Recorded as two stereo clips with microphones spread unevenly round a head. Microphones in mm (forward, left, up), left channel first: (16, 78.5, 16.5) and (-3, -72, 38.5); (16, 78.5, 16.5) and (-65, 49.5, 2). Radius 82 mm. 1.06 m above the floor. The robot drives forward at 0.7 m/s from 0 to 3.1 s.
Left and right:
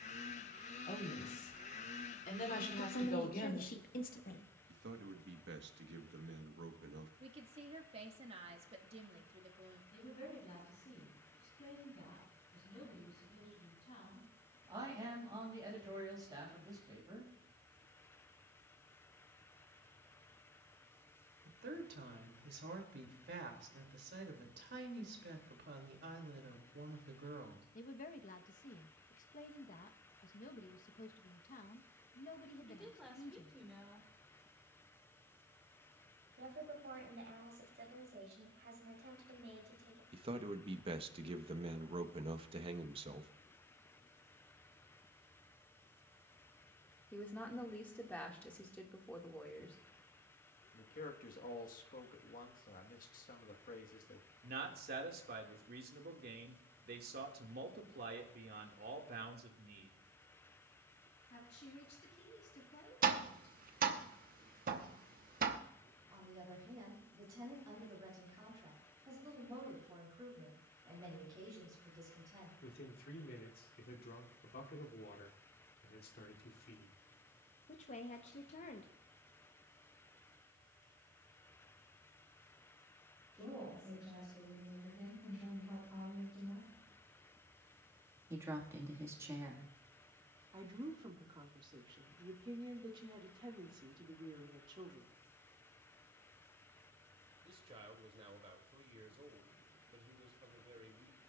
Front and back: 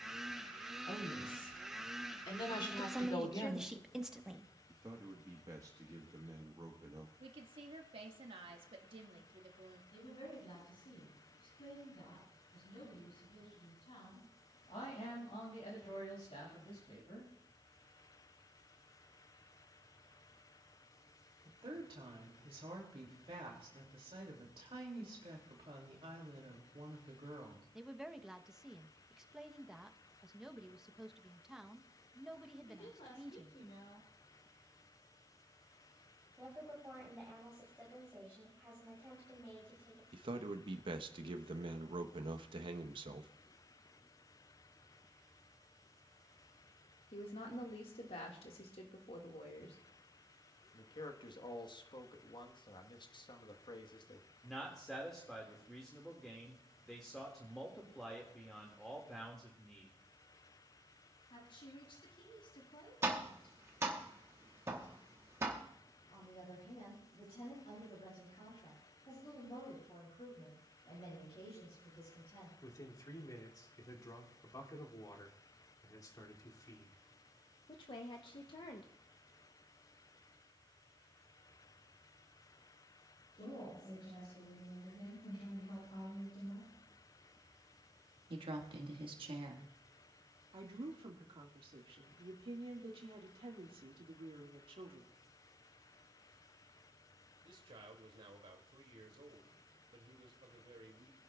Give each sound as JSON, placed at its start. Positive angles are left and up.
{"t": 0.9, "sound": "a woman speaking", "azimuth_deg": 35, "distance_m": 3.5}
{"t": 2.8, "sound": "a woman speaking", "azimuth_deg": 105, "distance_m": 1.2}
{"t": 4.7, "sound": "a man speaking", "azimuth_deg": -95, "distance_m": 1.3}
{"t": 7.2, "sound": "a woman speaking", "azimuth_deg": -150, "distance_m": 1.7}
{"t": 9.9, "sound": "a woman speaking", "azimuth_deg": 30, "distance_m": 8.5}
{"t": 14.7, "sound": "a man speaking", "azimuth_deg": -30, "distance_m": 6.0}
{"t": 21.4, "sound": "a woman speaking", "azimuth_deg": -120, "distance_m": 2.5}
{"t": 27.8, "sound": "a woman speaking", "azimuth_deg": 115, "distance_m": 1.0}
{"t": 32.7, "sound": "a woman speaking", "azimuth_deg": -10, "distance_m": 3.5}
{"t": 36.4, "sound": "a woman speaking", "azimuth_deg": -80, "distance_m": 6.0}
{"t": 40.1, "sound": "a man speaking", "azimuth_deg": -155, "distance_m": 0.9}
{"t": 47.1, "sound": "a woman speaking", "azimuth_deg": 5, "distance_m": 1.7}
{"t": 50.7, "sound": "a man speaking", "azimuth_deg": 50, "distance_m": 1.4}
{"t": 54.4, "sound": "a man speaking", "azimuth_deg": -70, "distance_m": 1.9}
{"t": 61.3, "sound": "a woman speaking", "azimuth_deg": 30, "distance_m": 7.5}
{"t": 63.0, "sound": "tapping", "azimuth_deg": -110, "distance_m": 1.0}
{"t": 66.1, "sound": "a woman speaking", "azimuth_deg": -30, "distance_m": 8.0}
{"t": 72.6, "sound": "a man speaking", "azimuth_deg": 65, "distance_m": 2.5}
{"t": 77.7, "sound": "a woman speaking", "azimuth_deg": 50, "distance_m": 0.8}
{"t": 83.3, "sound": "a woman speaking", "azimuth_deg": -10, "distance_m": 9.5}
{"t": 88.3, "sound": "a woman speaking", "azimuth_deg": -170, "distance_m": 1.7}
{"t": 90.5, "sound": "a woman speaking", "azimuth_deg": -160, "distance_m": 1.9}
{"t": 97.4, "sound": "a man speaking", "azimuth_deg": -155, "distance_m": 2.5}